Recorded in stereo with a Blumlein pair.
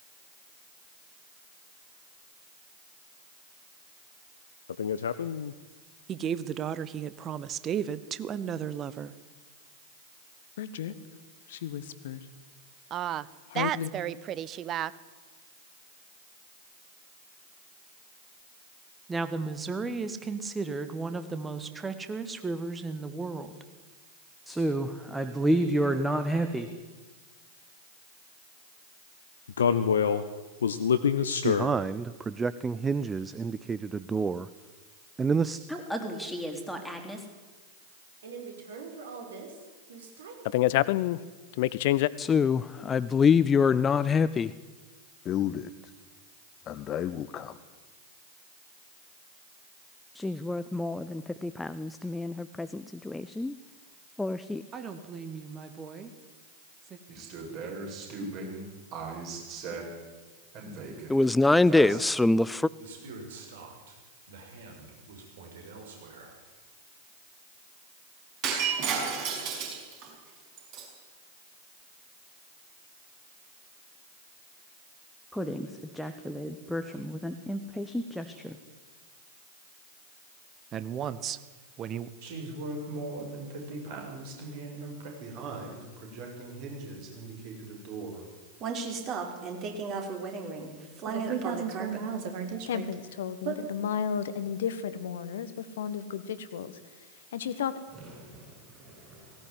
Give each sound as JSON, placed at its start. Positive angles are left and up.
{"t": 4.7, "sound": "a man speaking", "azimuth_deg": 65, "distance_m": 0.7}
{"t": 6.1, "sound": "a woman speaking", "azimuth_deg": -25, "distance_m": 1.0}
{"t": 10.6, "sound": "a woman speaking", "azimuth_deg": 55, "distance_m": 1.3}
{"t": 12.9, "sound": "a woman speaking", "azimuth_deg": -30, "distance_m": 0.7}
{"t": 19.1, "sound": "a woman speaking", "azimuth_deg": -15, "distance_m": 1.7}
{"t": 24.5, "sound": "a man speaking", "azimuth_deg": -5, "distance_m": 1.3}
{"t": 29.5, "sound": "a man speaking", "azimuth_deg": 65, "distance_m": 0.9}
{"t": 31.4, "sound": "a man speaking", "azimuth_deg": -15, "distance_m": 0.6}
{"t": 35.7, "sound": "a woman speaking", "azimuth_deg": 0, "distance_m": 3.5}
{"t": 38.2, "sound": "a woman speaking", "azimuth_deg": -65, "distance_m": 5.5}
{"t": 40.5, "sound": "a man speaking", "azimuth_deg": 50, "distance_m": 0.8}
{"t": 42.2, "sound": "a man speaking", "azimuth_deg": 20, "distance_m": 0.5}
{"t": 45.2, "sound": "a man speaking", "azimuth_deg": 30, "distance_m": 0.9}
{"t": 50.1, "sound": "a woman speaking", "azimuth_deg": 5, "distance_m": 0.7}
{"t": 54.7, "sound": "a woman speaking", "azimuth_deg": -25, "distance_m": 1.9}
{"t": 57.1, "sound": "a man speaking", "azimuth_deg": -40, "distance_m": 8.0}
{"t": 61.1, "sound": "a man speaking", "azimuth_deg": 5, "distance_m": 0.5}
{"t": 62.8, "sound": "a man speaking", "azimuth_deg": -60, "distance_m": 5.5}
{"t": 68.4, "sound": "breaking glass", "azimuth_deg": -40, "distance_m": 6.0}
{"t": 75.3, "sound": "a woman speaking", "azimuth_deg": 0, "distance_m": 1.4}
{"t": 80.7, "sound": "a man speaking", "azimuth_deg": -30, "distance_m": 1.0}
{"t": 82.2, "sound": "a woman speaking", "azimuth_deg": -50, "distance_m": 6.5}
{"t": 85.2, "sound": "a man speaking", "azimuth_deg": -40, "distance_m": 7.0}
{"t": 88.6, "sound": "a woman speaking", "azimuth_deg": -35, "distance_m": 4.5}
{"t": 91.1, "sound": "a woman speaking", "azimuth_deg": -50, "distance_m": 4.0}
{"t": 92.7, "sound": "a woman speaking", "azimuth_deg": 60, "distance_m": 1.5}
{"t": 97.9, "sound": "a crack", "azimuth_deg": -20, "distance_m": 9.0}